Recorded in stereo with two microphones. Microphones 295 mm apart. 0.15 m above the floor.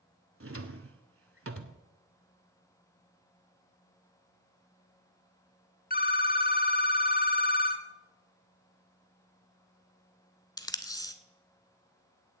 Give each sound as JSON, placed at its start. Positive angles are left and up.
{"t": 0.4, "sound": "a drawer", "side_deg": -50, "distance_m": 0.7}
{"t": 5.9, "sound": "a phone ringing", "side_deg": 35, "distance_m": 0.9}
{"t": 10.6, "sound": "tape being pulled", "side_deg": 15, "distance_m": 0.7}